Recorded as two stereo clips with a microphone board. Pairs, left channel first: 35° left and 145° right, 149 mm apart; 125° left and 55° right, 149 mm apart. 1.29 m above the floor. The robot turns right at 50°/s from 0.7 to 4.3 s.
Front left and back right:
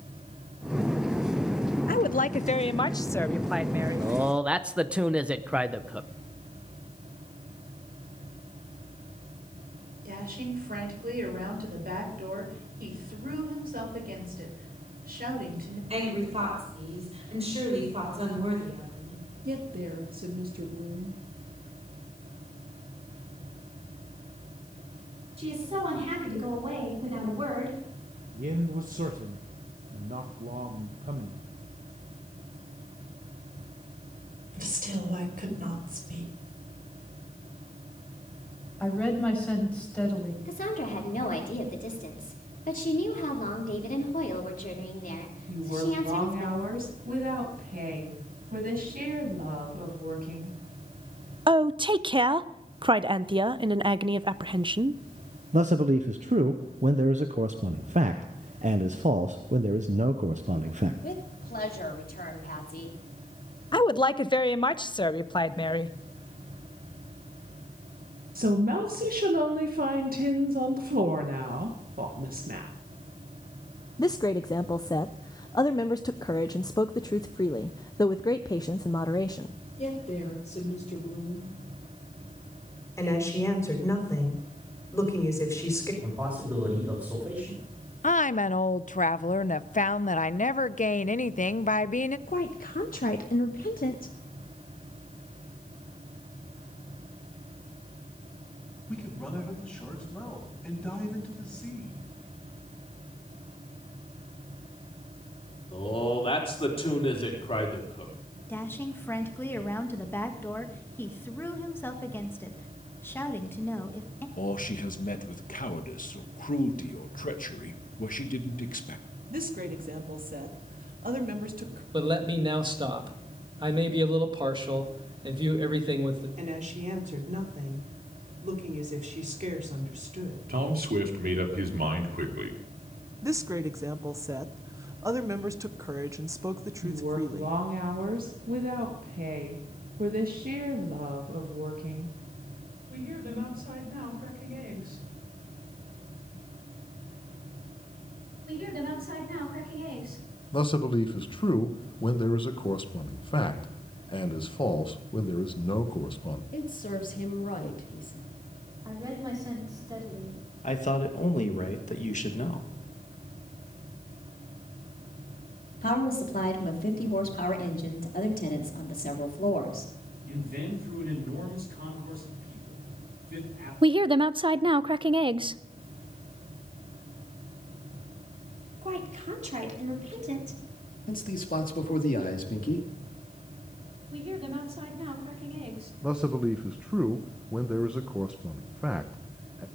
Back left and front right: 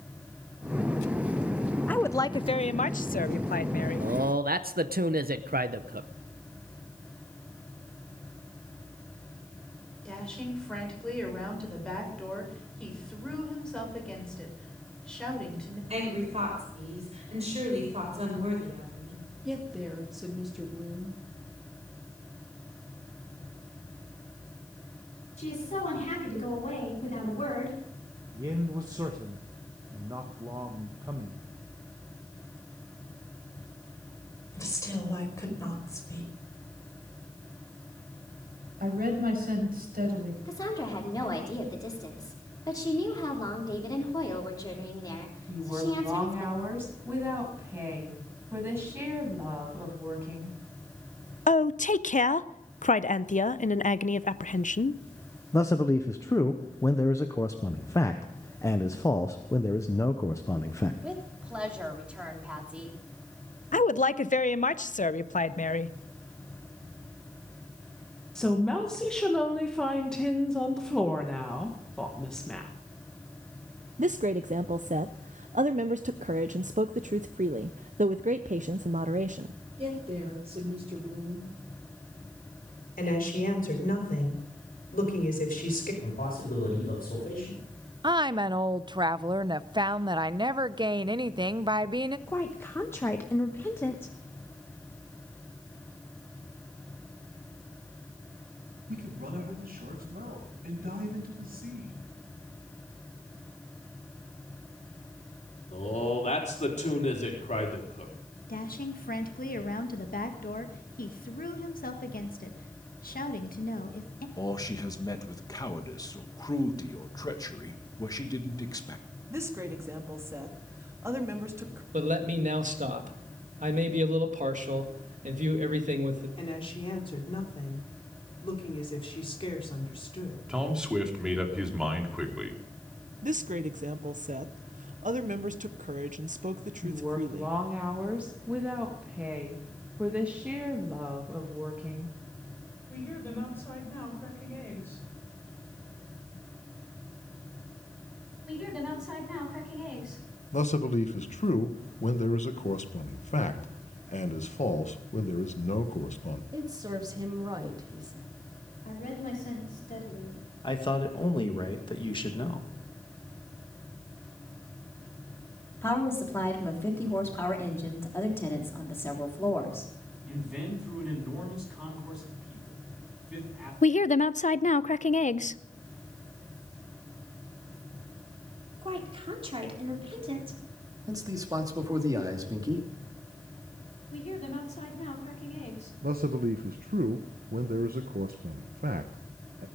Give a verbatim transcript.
I would like it very much, sir, replied Mary. Oh, that's the tune, is it? Cried the cook. Dashing frantically around to the back door, he threw himself against it, shouting to me. Angry thoughts these, and surely thoughts unworthy of me. Get there, said Mister Bloom. She is so unhappy to go away without a word. The end was certain, and not long coming. Still I could not speak. I read my sentence steadily. Cassandra had no idea of the distance, but she knew how long David and Hoyle were journeying there. You so work long hours without pay for the sheer love of working. Oh, take care, cried Anthea in an agony of apprehension. Thus a belief is true when there is a corresponding fact, and is false when there is no corresponding fact. With pleasure, returned Patsy. I would like it very much, sir, replied Mary. So Mousie shall only find tins on the floor now, thought Miss Mapp. This great example set, other members took courage and spoke the truth freely, though with great patience and moderation. Get there, said Mister Bloom. And as she answered nothing, looking as if she skipped the possibility of salvation. I'm an old traveler and have found that I never gain anything by being quite contrite and repentant. We could run over the shore as well and dive into the sea. Oh, that's the tune, is it? Cried the cook. Dashing frantically around to the back door, he threw himself against it, shouting to know if... Or she has met with cowardice or cruelty or treachery where she didn't expect. This great example said, other members took... But let me now stop. I may be a little partial and view everything with... And as she answered nothing, looking as if she scarce understood. Tom Swift made up his mind quickly. This great example said, other members took courage and spoke the truth freely. Worked long hours without pay for the sheer love of working. We hear them outside now cracking eggs. We hear them outside now cracking eggs. Thus a belief is true when there is a corresponding fact, and is false when there is no corresponding. It serves him right, he said. I read my sentence steadily. I thought it only right that you should know. Power was supplied from a fifty horsepower engine to other tenants on the several floors. And then through an enormous concourse of people. We hear them outside now cracking eggs. Quite contrite and repentant. It's these spots before the eyes, Pinky. We hear them outside now cracking eggs. Thus a belief is true when there is a corresponding fact,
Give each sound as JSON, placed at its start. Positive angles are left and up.
{"t": 1.9, "sound": "a woman speaking", "azimuth_deg": 45, "distance_m": 0.5}
{"t": 4.0, "sound": "a man speaking", "azimuth_deg": -80, "distance_m": 0.6}
{"t": 10.1, "sound": "a woman speaking", "azimuth_deg": -150, "distance_m": 6.0}
{"t": 15.9, "sound": "a woman speaking", "azimuth_deg": -100, "distance_m": 5.5}
{"t": 19.4, "sound": "a woman speaking", "azimuth_deg": -145, "distance_m": 2.0}
{"t": 25.4, "sound": "a woman speaking", "azimuth_deg": 165, "distance_m": 9.5}
{"t": 28.3, "sound": "a man speaking", "azimuth_deg": -120, "distance_m": 1.2}
{"t": 34.5, "sound": "a woman speaking", "azimuth_deg": -165, "distance_m": 5.0}
{"t": 38.8, "sound": "a woman speaking", "azimuth_deg": -45, "distance_m": 6.0}
{"t": 40.5, "sound": "a woman speaking", "azimuth_deg": 60, "distance_m": 3.5}
{"t": 45.5, "sound": "a woman speaking", "azimuth_deg": -130, "distance_m": 7.0}
{"t": 51.5, "sound": "a woman speaking", "azimuth_deg": 160, "distance_m": 0.6}
{"t": 55.5, "sound": "a man speaking", "azimuth_deg": -170, "distance_m": 0.9}
{"t": 61.0, "sound": "a woman speaking", "azimuth_deg": 30, "distance_m": 3.5}
{"t": 63.7, "sound": "a woman speaking", "azimuth_deg": 95, "distance_m": 0.6}
{"t": 68.3, "sound": "a woman speaking", "azimuth_deg": -150, "distance_m": 1.6}
{"t": 74.0, "sound": "a woman speaking", "azimuth_deg": -30, "distance_m": 0.5}
{"t": 79.8, "sound": "a woman speaking", "azimuth_deg": -10, "distance_m": 4.5}
{"t": 83.0, "sound": "a woman speaking", "azimuth_deg": 105, "distance_m": 4.0}
{"t": 86.0, "sound": "a man speaking", "azimuth_deg": 145, "distance_m": 5.5}
{"t": 88.0, "sound": "a woman speaking", "azimuth_deg": 5, "distance_m": 0.5}
{"t": 92.3, "sound": "a woman speaking", "azimuth_deg": 50, "distance_m": 0.9}
{"t": 98.9, "sound": "a man speaking", "azimuth_deg": -50, "distance_m": 6.5}
{"t": 105.7, "sound": "a man speaking", "azimuth_deg": 85, "distance_m": 4.0}
{"t": 108.5, "sound": "a woman speaking", "azimuth_deg": 110, "distance_m": 1.7}
{"t": 114.4, "sound": "a man speaking", "azimuth_deg": 60, "distance_m": 1.6}
{"t": 119.3, "sound": "a woman speaking", "azimuth_deg": -125, "distance_m": 2.0}
{"t": 121.9, "sound": "a man speaking", "azimuth_deg": -90, "distance_m": 2.0}
{"t": 126.4, "sound": "a woman speaking", "azimuth_deg": 180, "distance_m": 3.5}
{"t": 130.5, "sound": "a man speaking", "azimuth_deg": -140, "distance_m": 2.5}
{"t": 133.2, "sound": "a woman speaking", "azimuth_deg": -80, "distance_m": 0.9}
{"t": 136.8, "sound": "a woman speaking", "azimuth_deg": -135, "distance_m": 1.7}
{"t": 142.9, "sound": "a woman speaking", "azimuth_deg": -160, "distance_m": 7.0}
{"t": 148.4, "sound": "a woman speaking", "azimuth_deg": -140, "distance_m": 10.0}
{"t": 150.5, "sound": "a man speaking", "azimuth_deg": 90, "distance_m": 1.4}
{"t": 156.5, "sound": "a woman speaking", "azimuth_deg": 10, "distance_m": 2.5}
{"t": 158.8, "sound": "a woman speaking", "azimuth_deg": 150, "distance_m": 4.0}
{"t": 160.6, "sound": "a man speaking", "azimuth_deg": 70, "distance_m": 2.0}
{"t": 165.8, "sound": "a woman speaking", "azimuth_deg": 50, "distance_m": 3.5}
{"t": 170.3, "sound": "a man speaking", "azimuth_deg": -145, "distance_m": 9.5}
{"t": 173.8, "sound": "a woman speaking", "azimuth_deg": 160, "distance_m": 0.5}
{"t": 178.8, "sound": "a woman speaking", "azimuth_deg": -110, "distance_m": 3.5}
{"t": 181.1, "sound": "a man speaking", "azimuth_deg": 10, "distance_m": 2.5}
{"t": 184.1, "sound": "a woman speaking", "azimuth_deg": 165, "distance_m": 4.0}
{"t": 186.0, "sound": "a man speaking", "azimuth_deg": -65, "distance_m": 0.8}